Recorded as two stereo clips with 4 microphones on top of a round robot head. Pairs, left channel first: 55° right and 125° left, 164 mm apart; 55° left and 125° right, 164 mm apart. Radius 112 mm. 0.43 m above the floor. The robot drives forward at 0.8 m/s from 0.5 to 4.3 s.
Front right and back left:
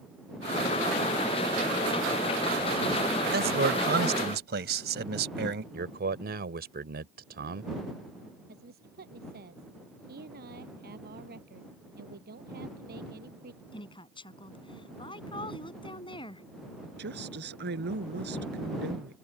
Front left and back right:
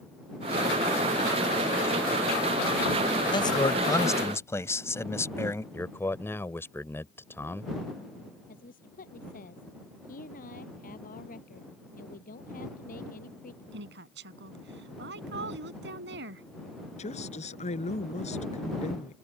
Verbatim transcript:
That's Lord Conniston's place, said Miss Baring. You're caught now, whispered Ned to Tom. As Mister Putney says, he and I have our record, and we don't have to make any pre- Kennicott chuckled. By golly, look down there. Justice, I know, must condemn me.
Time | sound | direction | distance
3.3 | a man speaking | 120° left | ?
5.7 | a man speaking | 130° left | ?
8.5 | a woman speaking | 95° left | ?
13.7 | a woman speaking | 120° right | ?
17.0 | a woman speaking | 105° left | ?